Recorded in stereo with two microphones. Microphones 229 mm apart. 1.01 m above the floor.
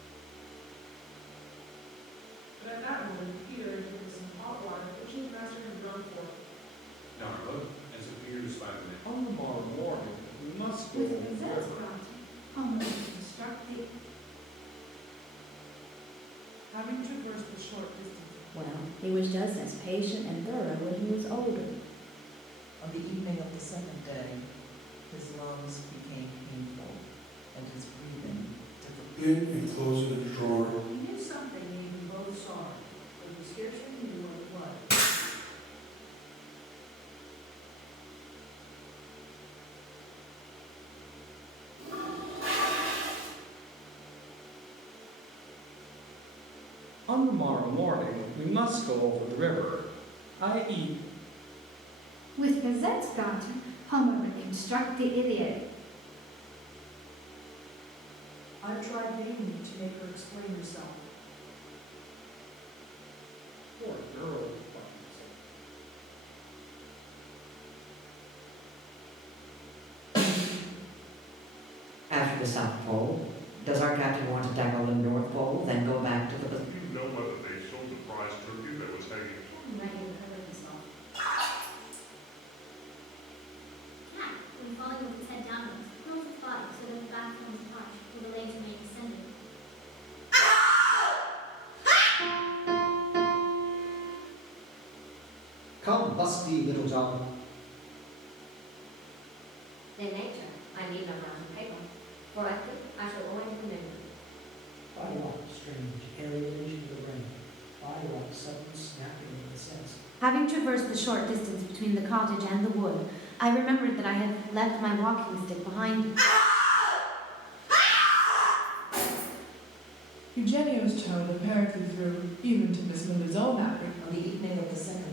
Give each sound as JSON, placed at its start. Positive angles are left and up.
{"t": 2.6, "sound": "a woman speaking", "side_deg": -75, "distance_m": 1.8}
{"t": 7.2, "sound": "a man speaking", "side_deg": 10, "distance_m": 1.5}
{"t": 9.1, "sound": "a man speaking", "side_deg": 40, "distance_m": 0.5}
{"t": 10.9, "sound": "a woman speaking", "side_deg": -60, "distance_m": 0.9}
{"t": 12.8, "sound": "a snare drum", "side_deg": 15, "distance_m": 1.8}
{"t": 16.7, "sound": "a woman speaking", "side_deg": -40, "distance_m": 0.7}
{"t": 18.5, "sound": "a woman speaking", "side_deg": -10, "distance_m": 0.6}
{"t": 22.8, "sound": "a woman speaking", "side_deg": 10, "distance_m": 0.7}
{"t": 29.2, "sound": "a drawer", "side_deg": -70, "distance_m": 1.6}
{"t": 30.9, "sound": "a woman speaking", "side_deg": 10, "distance_m": 1.9}
{"t": 34.9, "sound": "breaking glass", "side_deg": 45, "distance_m": 1.7}
{"t": 41.8, "sound": "a toilet flushing", "side_deg": -65, "distance_m": 1.3}
{"t": 47.1, "sound": "a man speaking", "side_deg": -55, "distance_m": 0.5}
{"t": 52.4, "sound": "a woman speaking", "side_deg": -75, "distance_m": 0.8}
{"t": 58.6, "sound": "a woman speaking", "side_deg": 10, "distance_m": 1.0}
{"t": 63.8, "sound": "a man speaking", "side_deg": -65, "distance_m": 1.2}
{"t": 70.2, "sound": "a snare drum", "side_deg": 20, "distance_m": 1.7}
{"t": 72.1, "sound": "a man speaking", "side_deg": -30, "distance_m": 0.7}
{"t": 76.7, "sound": "a man speaking", "side_deg": 15, "distance_m": 0.8}
{"t": 79.5, "sound": "a woman speaking", "side_deg": -70, "distance_m": 1.4}
{"t": 81.1, "sound": "a splash", "side_deg": 40, "distance_m": 1.4}
{"t": 84.0, "sound": "a woman speaking", "side_deg": 50, "distance_m": 0.8}
{"t": 90.3, "sound": "a scream", "side_deg": 50, "distance_m": 1.3}
{"t": 92.2, "sound": "a piano", "side_deg": -50, "distance_m": 0.7}
{"t": 95.8, "sound": "a man speaking", "side_deg": -50, "distance_m": 1.3}
{"t": 100.0, "sound": "a woman speaking", "side_deg": -55, "distance_m": 1.2}
{"t": 105.0, "sound": "a man speaking", "side_deg": -30, "distance_m": 1.0}
{"t": 110.2, "sound": "a woman speaking", "side_deg": -5, "distance_m": 0.5}
{"t": 116.2, "sound": "a scream", "side_deg": -65, "distance_m": 1.9}
{"t": 118.6, "sound": "cutlery clinking", "side_deg": 0, "distance_m": 1.0}
{"t": 120.4, "sound": "a woman speaking", "side_deg": 25, "distance_m": 0.6}
{"t": 124.0, "sound": "a woman speaking", "side_deg": 5, "distance_m": 1.6}